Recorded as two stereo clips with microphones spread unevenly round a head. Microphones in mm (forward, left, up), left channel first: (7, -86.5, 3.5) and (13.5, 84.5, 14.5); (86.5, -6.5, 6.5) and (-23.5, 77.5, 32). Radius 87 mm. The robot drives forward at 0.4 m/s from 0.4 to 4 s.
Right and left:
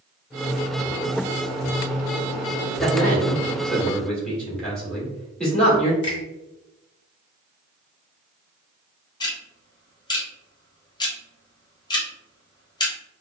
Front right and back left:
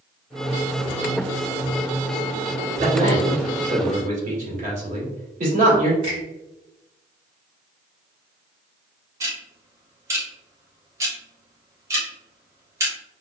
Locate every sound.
2.8 s a man speaking: 175° right, 1.6 m
6.0 s a finger snap: 155° right, 1.6 m
9.2 s ticking: 145° right, 0.7 m